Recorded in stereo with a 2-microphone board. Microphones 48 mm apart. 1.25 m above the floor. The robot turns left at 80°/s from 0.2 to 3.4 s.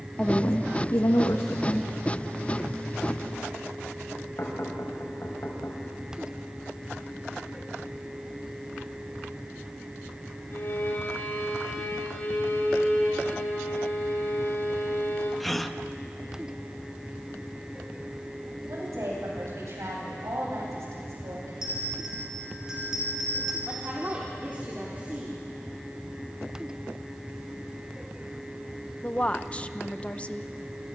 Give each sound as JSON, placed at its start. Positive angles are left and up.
{"t": 0.2, "sound": "a woman speaking", "azimuth_deg": 160, "distance_m": 2.0}
{"t": 4.4, "sound": "knocking", "side_deg": 65, "distance_m": 4.0}
{"t": 10.5, "sound": "a violin", "side_deg": 50, "distance_m": 8.0}
{"t": 15.4, "sound": "a gasp", "side_deg": 5, "distance_m": 0.7}
{"t": 18.7, "sound": "a woman speaking", "side_deg": -70, "distance_m": 9.5}
{"t": 21.6, "sound": "a bell", "side_deg": -10, "distance_m": 6.5}
{"t": 23.7, "sound": "a woman speaking", "side_deg": -35, "distance_m": 3.5}
{"t": 29.0, "sound": "a woman speaking", "side_deg": 25, "distance_m": 0.9}